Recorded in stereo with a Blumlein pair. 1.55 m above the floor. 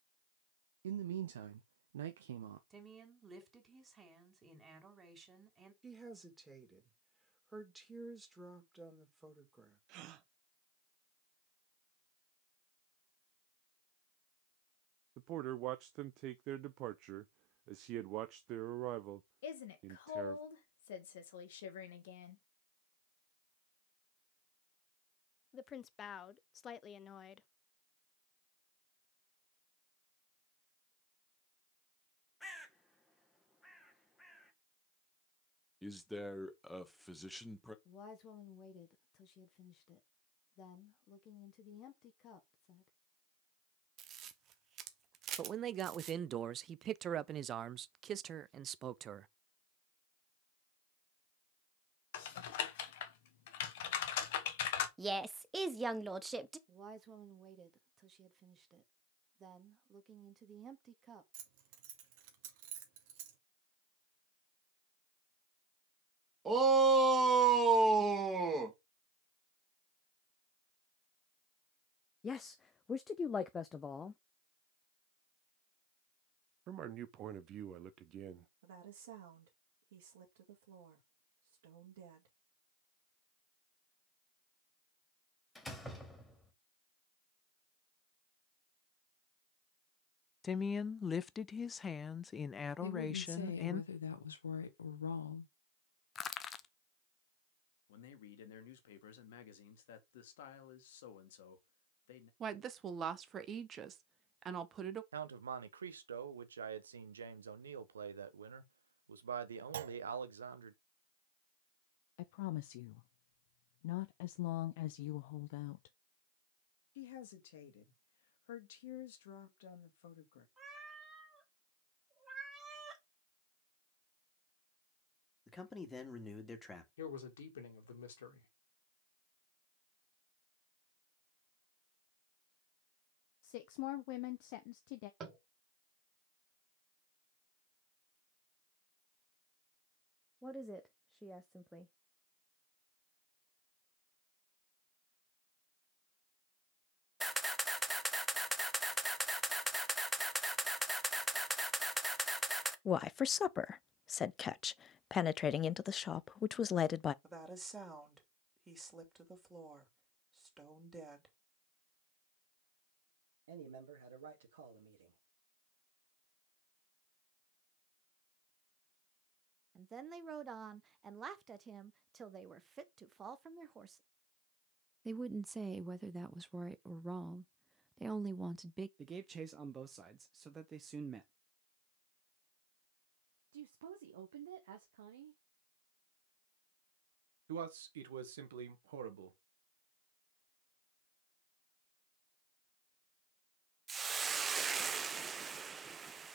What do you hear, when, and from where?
0.8 s a man speaking: 60° right, 0.7 m
2.7 s a woman speaking: 20° right, 3.5 m
5.8 s a woman speaking: 10° right, 2.5 m
9.9 s a gasp: 40° right, 1.2 m
15.2 s a man speaking: 40° right, 0.6 m
19.4 s a woman speaking: 55° left, 1.6 m
25.5 s a woman speaking: 25° left, 0.7 m
32.4 s a bird: 5° left, 1.6 m
35.8 s a man speaking: straight ahead, 1.4 m
37.9 s a woman speaking: 35° left, 1.3 m
44.0 s a camera shutter: 35° right, 1.0 m
45.4 s a man speaking: 30° right, 0.6 m
52.1 s typing on a keyboard: 55° left, 1.3 m
55.0 s a woman speaking: 10° right, 1.1 m
56.7 s a woman speaking: 25° right, 1.8 m
61.3 s keys jangling: 45° right, 1.7 m
66.5 s a shout: 15° right, 2.5 m
72.2 s a man speaking: 20° left, 0.6 m
76.7 s a man speaking: 35° right, 0.9 m
78.6 s a woman speaking: 55° right, 2 m
85.5 s a door slam: 10° left, 2.5 m
90.4 s a woman speaking: 20° left, 0.5 m
92.8 s a woman speaking: 70° left, 1.4 m
96.2 s crushing: 25° left, 0.7 m
97.9 s a man speaking: 55° left, 1.8 m
102.4 s a woman speaking: 25° right, 1.2 m
105.1 s a man speaking: 70° right, 1.3 m
109.7 s a clunk: 60° right, 0.5 m
112.2 s a woman speaking: 50° left, 0.5 m
117.0 s a woman speaking: 55° left, 1.8 m
120.6 s a cat meowing: 15° right, 3 m
125.5 s a man speaking: 15° left, 2 m
127.0 s a man speaking: 60° left, 2 m
133.4 s a woman speaking: 45° left, 0.7 m
135.2 s tapping: 30° right, 2 m
140.4 s a woman speaking: straight ahead, 0.9 m
147.2 s a camera shutter: straight ahead, 0.9 m
152.8 s a woman speaking: 25° left, 0.5 m
157.2 s a woman speaking: 10° right, 3 m
163.5 s a man speaking: 60° right, 1.9 m
169.8 s a woman speaking: 20° right, 1.3 m
175.1 s a woman speaking: 10° right, 0.6 m
179.0 s a man speaking: 20° right, 0.9 m
183.5 s a woman speaking: 60° right, 1.1 m
187.5 s a man speaking: 60° right, 1.8 m
193.9 s a hiss: 20° right, 0.6 m